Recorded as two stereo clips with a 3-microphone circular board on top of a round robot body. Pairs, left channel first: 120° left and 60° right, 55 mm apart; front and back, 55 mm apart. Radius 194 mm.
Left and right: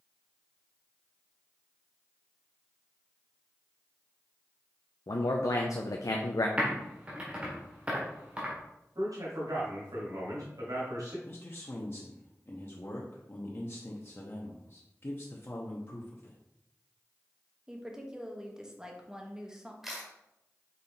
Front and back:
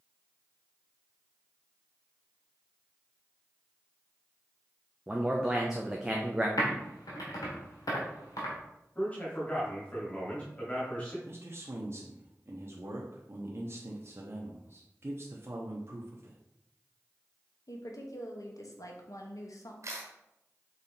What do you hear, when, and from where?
5.1 s a man speaking: 100° left, 0.6 m
6.6 s typing on a keyboard: 10° left, 1.3 m
8.9 s a man speaking: 65° right, 2.5 m
11.3 s a man speaking: 150° left, 1.1 m
17.7 s a woman speaking: 20° left, 1.1 m
19.8 s a camera shutter: 145° right, 0.9 m